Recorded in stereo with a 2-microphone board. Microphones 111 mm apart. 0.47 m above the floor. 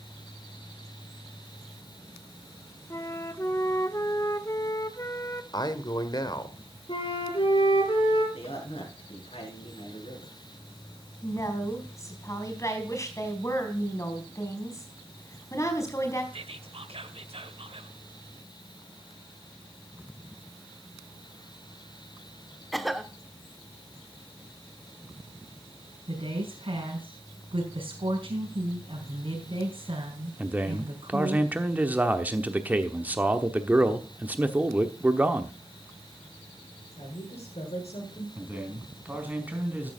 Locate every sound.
2.9 s a flute: 30° left (ahead or behind), 0.8 m
5.5 s a man speaking: 40° left (ahead or behind), 1.3 m
6.9 s a flute: 50° left (ahead or behind), 8.5 m
8.3 s a man speaking: 60° left (ahead or behind), 7 m
11.2 s a woman speaking: 30° left (ahead or behind), 3.5 m
16.3 s whispering: 65° right (ahead or behind), 1.6 m
22.7 s a cough: centre (ahead or behind), 1.2 m
26.1 s a woman speaking: 55° right (ahead or behind), 5 m
30.4 s a man speaking: 15° right (ahead or behind), 1.1 m
37.0 s a woman speaking: 80° left, 7 m
38.4 s a man speaking: 15° right (ahead or behind), 4 m